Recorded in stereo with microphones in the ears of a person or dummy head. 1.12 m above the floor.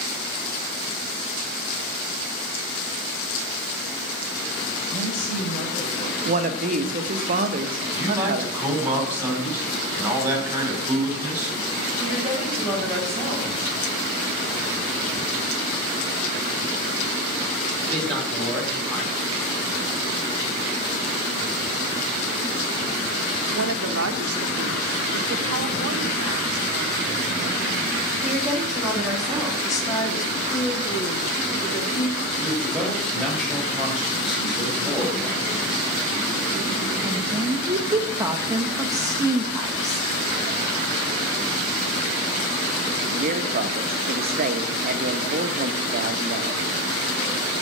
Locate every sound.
4.9 s a man speaking: 35° left (ahead or behind), 4 m
6.2 s a woman speaking: 40° right (ahead or behind), 1.2 m
8.0 s a man speaking: 10° right (ahead or behind), 3.5 m
12.0 s a woman speaking: 20° left (ahead or behind), 6 m
17.9 s a man speaking: 10° left (ahead or behind), 3.5 m
23.5 s a woman speaking: 75° right (ahead or behind), 1.0 m
28.2 s a woman speaking: 5° right (ahead or behind), 3 m
29.6 s a woman speaking: 25° left (ahead or behind), 2 m
32.4 s a man speaking: centre (ahead or behind), 5 m
37.0 s a woman speaking: 15° right (ahead or behind), 1.3 m
43.1 s a man speaking: 45° right (ahead or behind), 1.2 m